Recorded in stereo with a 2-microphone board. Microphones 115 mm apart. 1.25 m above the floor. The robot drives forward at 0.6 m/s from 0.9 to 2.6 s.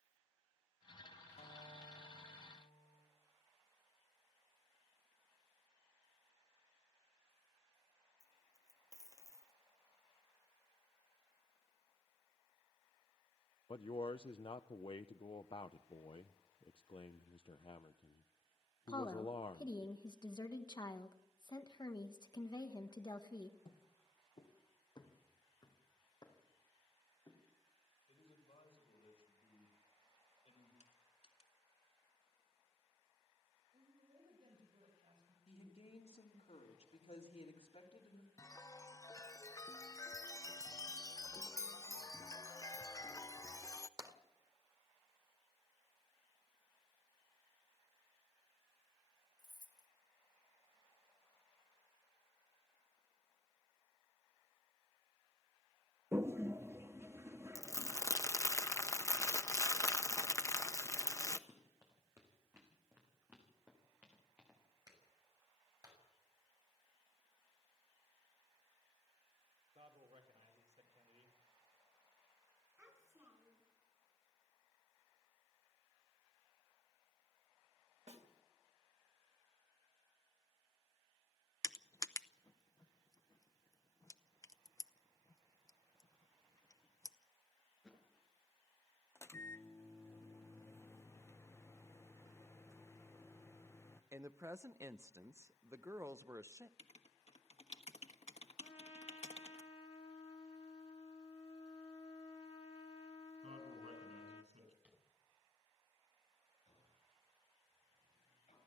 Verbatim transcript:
But yours is not the way to go about it, boy, exclaimed Mister Hammerton, who was alarmed. Pitying his deserted child, sent Hermes to convey him to Delphi. It is advisable that you do. He had gained some courage because he had expected an... God will recognize it, said Kennedy. Upside. In the present instance, the girls were ashamed.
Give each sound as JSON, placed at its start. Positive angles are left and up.
{"t": 1.4, "sound": "a guitar", "side_deg": 80, "distance_m": 4.5}
{"t": 8.2, "sound": "a dropped coin", "side_deg": -30, "distance_m": 1.6}
{"t": 13.7, "sound": "a man speaking", "side_deg": 50, "distance_m": 0.5}
{"t": 18.9, "sound": "a woman speaking", "side_deg": 35, "distance_m": 1.4}
{"t": 23.6, "sound": "footsteps", "side_deg": 50, "distance_m": 2.5}
{"t": 28.1, "sound": "a man speaking", "side_deg": 60, "distance_m": 5.0}
{"t": 30.8, "sound": "crushing", "side_deg": 85, "distance_m": 3.0}
{"t": 33.7, "sound": "a woman speaking", "side_deg": -85, "distance_m": 6.5}
{"t": 35.5, "sound": "a woman speaking", "side_deg": 75, "distance_m": 3.5}
{"t": 38.4, "sound": "a chime", "side_deg": 30, "distance_m": 0.6}
{"t": 44.0, "sound": "tapping", "side_deg": -35, "distance_m": 1.8}
{"t": 49.4, "sound": "keys jangling", "side_deg": 35, "distance_m": 1.1}
{"t": 56.1, "sound": "a toilet flushing", "side_deg": -25, "distance_m": 0.7}
{"t": 57.5, "sound": "crumpling", "side_deg": 30, "distance_m": 0.9}
{"t": 61.5, "sound": "running footsteps", "side_deg": -30, "distance_m": 6.5}
{"t": 64.9, "sound": "a clap", "side_deg": -35, "distance_m": 6.5}
{"t": 69.8, "sound": "a man speaking", "side_deg": -70, "distance_m": 4.0}
{"t": 72.8, "sound": "a child speaking", "side_deg": -25, "distance_m": 6.5}
{"t": 78.1, "sound": "a snare drum", "side_deg": -70, "distance_m": 2.5}
{"t": 81.6, "sound": "crushing", "side_deg": 30, "distance_m": 0.7}
{"t": 87.8, "sound": "a thud", "side_deg": -5, "distance_m": 5.5}
{"t": 89.2, "sound": "a microwave", "side_deg": 25, "distance_m": 0.6}
{"t": 94.1, "sound": "a woman speaking", "side_deg": -25, "distance_m": 0.6}
{"t": 96.8, "sound": "writing", "side_deg": 70, "distance_m": 1.3}
{"t": 98.6, "sound": "a trumpet", "side_deg": 65, "distance_m": 1.6}
{"t": 103.4, "sound": "a man speaking", "side_deg": -75, "distance_m": 8.0}
{"t": 104.8, "sound": "tapping", "side_deg": -15, "distance_m": 6.0}
{"t": 106.7, "sound": "a drawer", "side_deg": 80, "distance_m": 10.0}